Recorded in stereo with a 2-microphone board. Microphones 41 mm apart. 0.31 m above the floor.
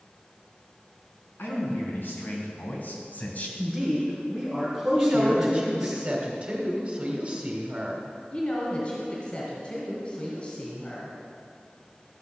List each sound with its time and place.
1.4 s a man speaking: 70° left (ahead or behind), 3.5 m; by 3.5 s 45° left (ahead or behind), 2 m
3.6 s a man speaking: centre (ahead or behind), 3 m
4.9 s a woman speaking: 35° right (ahead or behind), 1.8 m
8.3 s a woman speaking: 30° left (ahead or behind), 2.5 m